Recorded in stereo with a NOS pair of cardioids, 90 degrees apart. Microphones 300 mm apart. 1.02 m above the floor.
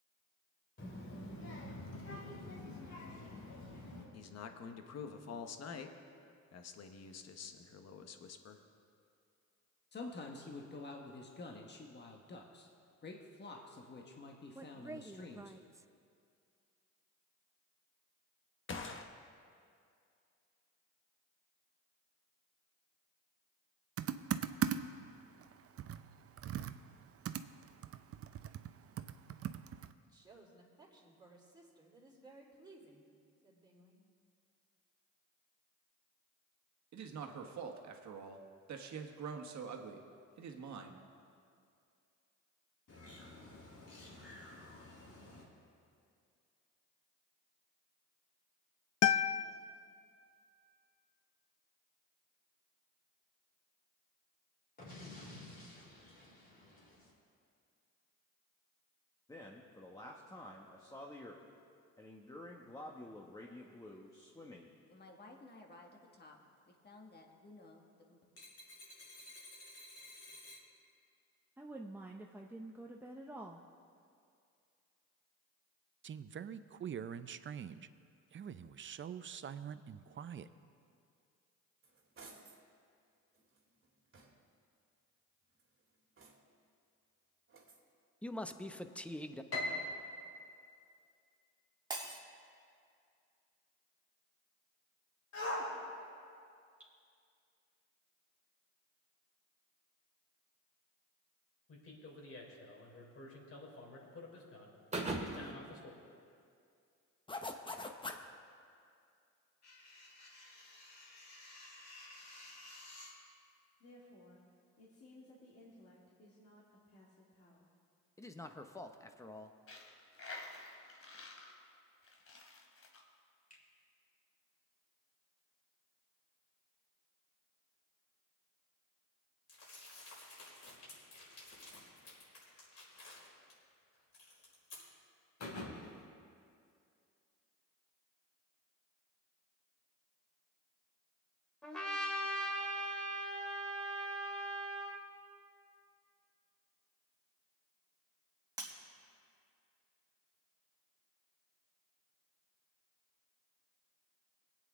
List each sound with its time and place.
0.8 s a child speaking: 40° left, 2.5 m; by 4.0 s 65° left, 5 m
4.1 s a man speaking: 60° left, 1.2 m
9.9 s a man speaking: 35° left, 1.3 m
14.6 s a woman speaking: 10° right, 0.6 m
18.7 s a gunshot: 40° left, 1.1 m
24.0 s typing on a keyboard: 50° right, 0.6 m
30.0 s a woman speaking: 15° right, 3.5 m
36.9 s a man speaking: 70° right, 1.4 m
42.9 s a bird: 55° left, 4.5 m
49.0 s a guitar: 60° left, 0.5 m
54.8 s an explosion: 30° left, 4 m
59.3 s a man speaking: 10° left, 1.2 m
64.9 s a woman speaking: 35° left, 1.8 m
68.4 s a dropped coin: 55° left, 3 m
71.6 s a woman speaking: 5° right, 0.7 m
76.0 s a man speaking: 40° right, 0.6 m
81.8 s cutlery clinking: 45° right, 2.0 m
88.2 s a man speaking: 5° left, 0.7 m
89.5 s a piano: 50° left, 3.5 m
91.9 s breaking glass: 15° right, 1.7 m
95.3 s a shout: 70° left, 4.5 m
96.8 s dripping: 5° right, 2.5 m
101.7 s a man speaking: 50° left, 3.5 m
104.9 s a thud: 25° right, 1.9 m
107.3 s a zipper: 15° left, 0.9 m
109.6 s cutlery clinking: 60° left, 4 m
113.8 s a woman speaking: 50° left, 2.5 m
118.2 s a man speaking: 10° left, 0.8 m
119.7 s a dropped coin: 50° left, 1.9 m
123.5 s a finger snap: 25° left, 3.5 m
129.5 s crumpling: 60° left, 5 m
135.4 s a thud: 60° left, 3.5 m
141.6 s a trumpet: straight ahead, 1.8 m
148.6 s breaking glass: 15° right, 3 m